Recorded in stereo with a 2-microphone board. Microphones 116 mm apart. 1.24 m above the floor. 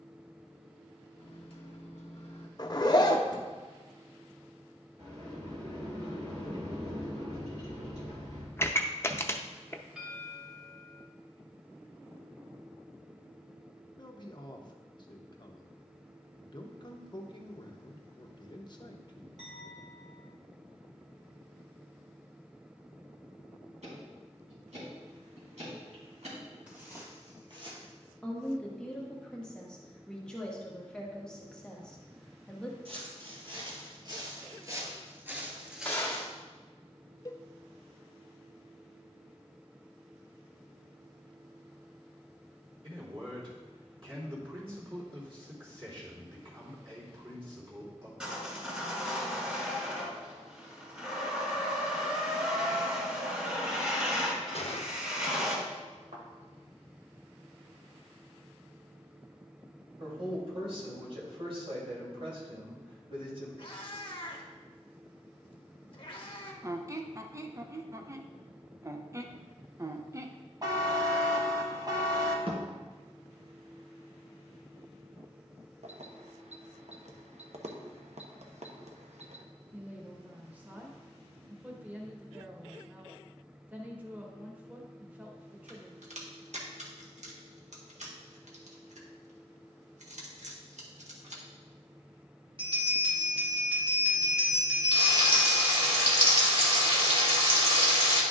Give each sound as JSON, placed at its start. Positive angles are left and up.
{"t": 1.2, "sound": "a microwave", "side_deg": 50, "distance_m": 1.5}
{"t": 2.6, "sound": "a zipper", "side_deg": 35, "distance_m": 0.6}
{"t": 5.0, "sound": "a sliding door", "side_deg": -75, "distance_m": 2.0}
{"t": 8.6, "sound": "a pop", "side_deg": 20, "distance_m": 0.5}
{"t": 9.9, "sound": "a bell", "side_deg": -5, "distance_m": 1.8}
{"t": 14.0, "sound": "a man speaking", "side_deg": 40, "distance_m": 0.9}
{"t": 19.4, "sound": "a clink", "side_deg": -75, "distance_m": 1.9}
{"t": 23.8, "sound": "ticking", "side_deg": -75, "distance_m": 3.5}
{"t": 26.7, "sound": "footsteps", "side_deg": -10, "distance_m": 2.0}
{"t": 28.2, "sound": "a woman speaking", "side_deg": 10, "distance_m": 1.3}
{"t": 32.9, "sound": "footsteps", "side_deg": -55, "distance_m": 2.0}
{"t": 35.9, "sound": "a gunshot", "side_deg": 10, "distance_m": 1.8}
{"t": 37.2, "sound": "a cowbell", "side_deg": 30, "distance_m": 0.6}
{"t": 42.8, "sound": "a man speaking", "side_deg": -50, "distance_m": 3.0}
{"t": 48.2, "sound": "sawing", "side_deg": -10, "distance_m": 2.5}
{"t": 54.5, "sound": "a gunshot", "side_deg": 60, "distance_m": 0.6}
{"t": 56.1, "sound": "a thud", "side_deg": -65, "distance_m": 2.0}
{"t": 60.0, "sound": "a man speaking", "side_deg": -50, "distance_m": 3.0}
{"t": 63.6, "sound": "a cat meowing", "side_deg": 50, "distance_m": 1.0}
{"t": 66.6, "sound": "a squeak", "side_deg": -25, "distance_m": 0.5}
{"t": 70.6, "sound": "a buzzer", "side_deg": -30, "distance_m": 0.9}
{"t": 72.5, "sound": "a thud", "side_deg": -50, "distance_m": 2.0}
{"t": 75.8, "sound": "keys jangling", "side_deg": -70, "distance_m": 0.8}
{"t": 79.7, "sound": "a woman speaking", "side_deg": -15, "distance_m": 1.3}
{"t": 85.7, "sound": "a crack", "side_deg": -80, "distance_m": 1.3}
{"t": 92.6, "sound": "a bell", "side_deg": -50, "distance_m": 3.5}
{"t": 94.9, "sound": "frying", "side_deg": -55, "distance_m": 1.5}